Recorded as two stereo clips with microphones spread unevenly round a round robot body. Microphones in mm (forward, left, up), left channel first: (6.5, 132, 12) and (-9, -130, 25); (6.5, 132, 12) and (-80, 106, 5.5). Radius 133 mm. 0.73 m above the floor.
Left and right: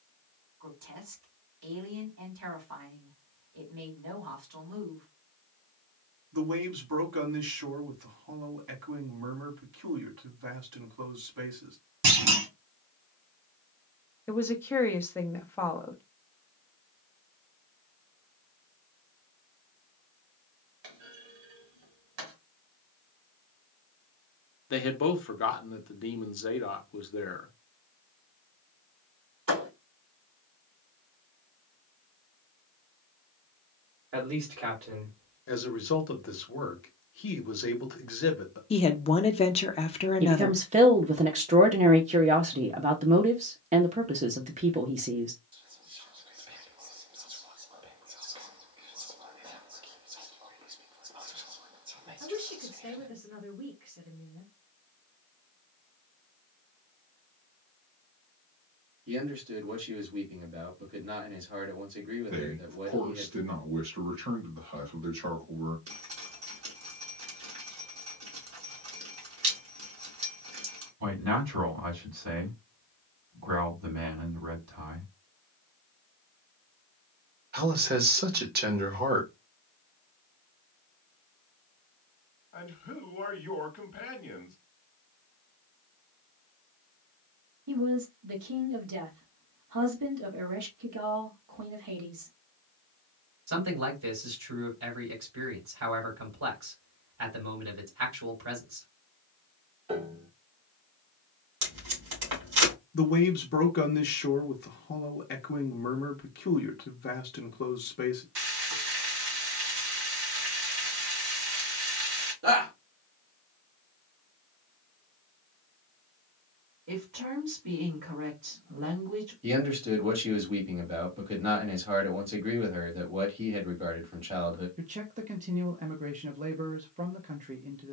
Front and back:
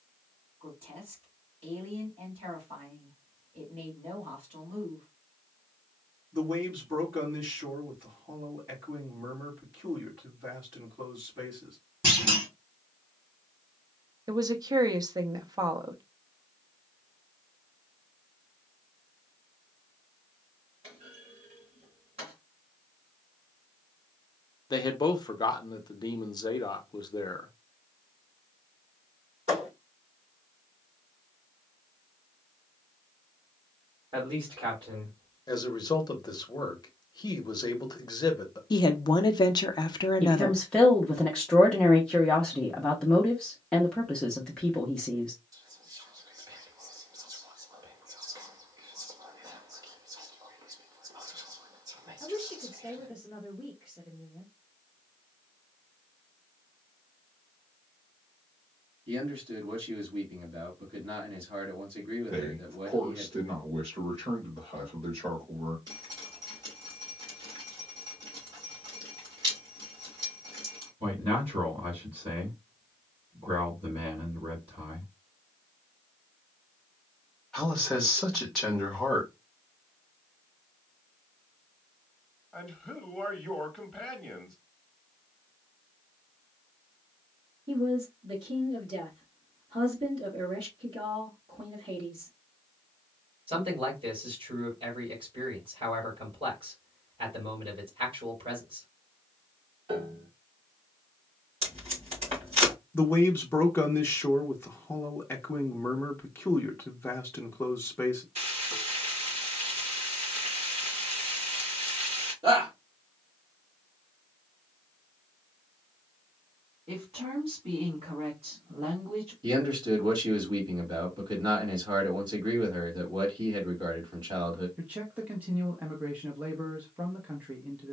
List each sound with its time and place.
0.6 s a woman speaking: 115° right, 2.5 m
6.3 s a man speaking: 90° right, 1.8 m
12.0 s a clunk: 90° right, 2.0 m
14.3 s a woman speaking: 165° left, 0.6 m
20.8 s a clunk: 100° right, 1.6 m
24.7 s a man speaking: 55° left, 0.6 m
29.5 s a thud: 100° right, 3 m
34.1 s a man speaking: 125° right, 1.7 m
35.5 s a man speaking: 55° left, 0.8 m
38.7 s a woman speaking: 30° left, 0.5 m
40.2 s a woman speaking: 60° right, 0.5 m
45.5 s whispering: 160° right, 1.1 m
52.2 s a woman speaking: 80° right, 1.5 m
59.1 s a man speaking: 140° right, 1.7 m
62.3 s a man speaking: 110° right, 2 m
65.9 s dripping: 120° right, 1.8 m
71.0 s a man speaking: 125° right, 2.5 m
77.5 s a man speaking: 70° right, 0.8 m
82.5 s a man speaking: 110° left, 1.3 m
87.7 s a woman speaking: 110° right, 1.2 m
93.5 s a man speaking: 125° right, 3 m
99.9 s a piano: 160° right, 0.6 m
101.6 s tape being pulled: 115° right, 2.5 m
102.9 s a man speaking: 80° left, 0.7 m
108.3 s frying: 120° right, 2.5 m
112.4 s a shout: 115° right, 1.5 m
116.9 s a woman speaking: 140° right, 1.5 m
119.4 s a man speaking: 160° right, 1.5 m
124.8 s a man speaking: 120° right, 0.5 m